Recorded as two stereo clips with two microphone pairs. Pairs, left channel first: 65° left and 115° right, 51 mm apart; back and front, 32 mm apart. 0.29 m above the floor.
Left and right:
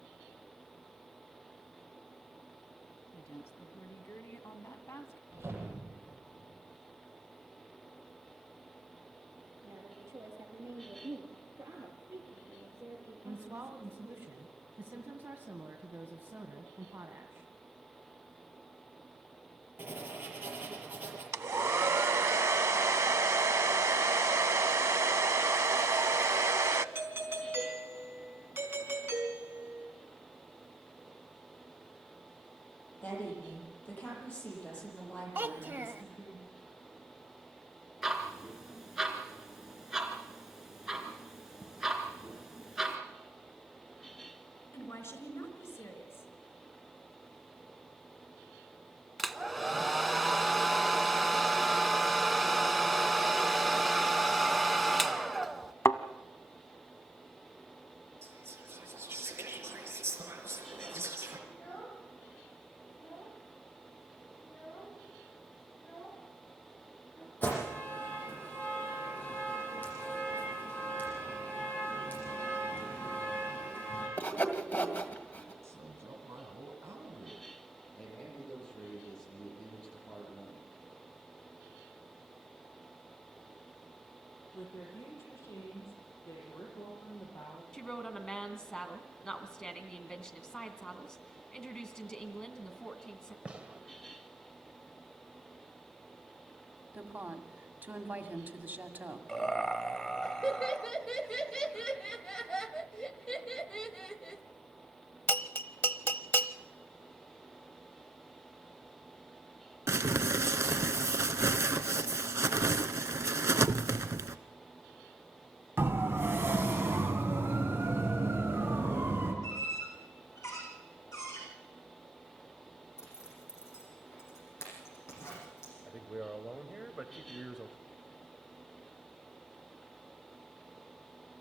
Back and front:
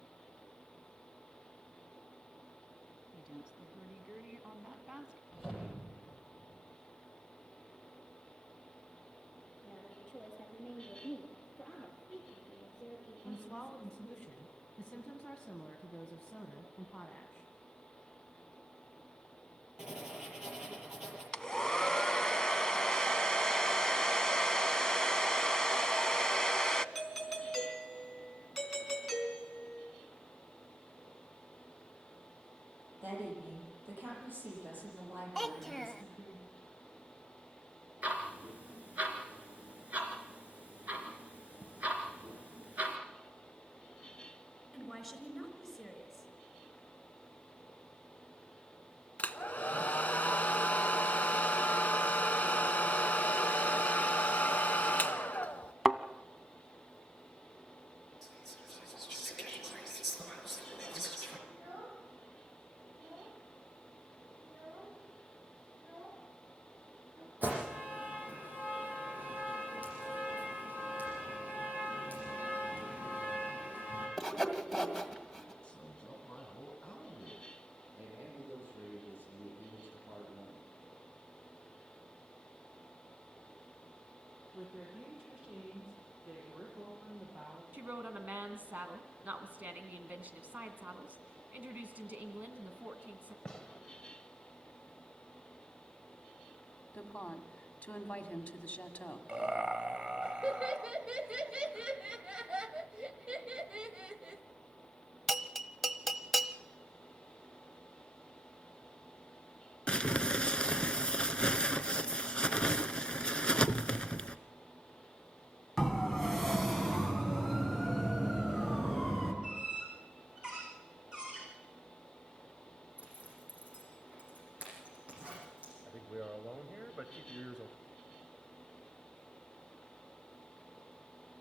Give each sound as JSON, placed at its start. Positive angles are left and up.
{"t": 3.1, "sound": "a woman speaking", "azimuth_deg": 60, "distance_m": 1.8}
{"t": 5.3, "sound": "a whoosh", "azimuth_deg": -80, "distance_m": 8.0}
{"t": 9.6, "sound": "a woman speaking", "azimuth_deg": -100, "distance_m": 6.5}
{"t": 13.2, "sound": "a woman speaking", "azimuth_deg": -110, "distance_m": 1.8}
{"t": 19.8, "sound": "writing", "azimuth_deg": -70, "distance_m": 6.5}
{"t": 21.3, "sound": "a hair dryer", "azimuth_deg": -115, "distance_m": 0.6}
{"t": 26.9, "sound": "a doorbell", "azimuth_deg": -90, "distance_m": 4.5}
{"t": 33.0, "sound": "a woman speaking", "azimuth_deg": 15, "distance_m": 8.5}
{"t": 35.4, "sound": "a child speaking", "azimuth_deg": -95, "distance_m": 0.8}
{"t": 38.0, "sound": "ticking", "azimuth_deg": -30, "distance_m": 3.0}
{"t": 44.7, "sound": "a woman speaking", "azimuth_deg": 90, "distance_m": 4.0}
{"t": 49.2, "sound": "a hair dryer", "azimuth_deg": 160, "distance_m": 0.6}
{"t": 55.9, "sound": "a thud", "azimuth_deg": 80, "distance_m": 0.7}
{"t": 58.2, "sound": "whispering", "azimuth_deg": -90, "distance_m": 4.5}
{"t": 61.5, "sound": "a child speaking", "azimuth_deg": 15, "distance_m": 8.5}
{"t": 67.4, "sound": "an alarm", "azimuth_deg": 20, "distance_m": 9.0}
{"t": 74.2, "sound": "sawing", "azimuth_deg": 95, "distance_m": 2.0}
{"t": 75.6, "sound": "a man speaking", "azimuth_deg": -130, "distance_m": 3.5}
{"t": 77.9, "sound": "a man speaking", "azimuth_deg": -5, "distance_m": 8.0}
{"t": 84.5, "sound": "a woman speaking", "azimuth_deg": 50, "distance_m": 7.5}
{"t": 87.7, "sound": "a woman speaking", "azimuth_deg": -10, "distance_m": 2.0}
{"t": 93.5, "sound": "a gunshot", "azimuth_deg": -135, "distance_m": 1.4}
{"t": 96.9, "sound": "a woman speaking", "azimuth_deg": -155, "distance_m": 1.9}
{"t": 99.3, "sound": "laughter", "azimuth_deg": 0, "distance_m": 1.0}
{"t": 105.3, "sound": "a bell", "azimuth_deg": 95, "distance_m": 0.6}
{"t": 109.9, "sound": "crumpling", "azimuth_deg": -125, "distance_m": 0.7}
{"t": 115.8, "sound": "a siren", "azimuth_deg": -100, "distance_m": 2.5}
{"t": 119.4, "sound": "a squeak", "azimuth_deg": 60, "distance_m": 6.0}
{"t": 123.0, "sound": "a zipper", "azimuth_deg": 40, "distance_m": 7.5}
{"t": 125.9, "sound": "a man speaking", "azimuth_deg": -45, "distance_m": 1.3}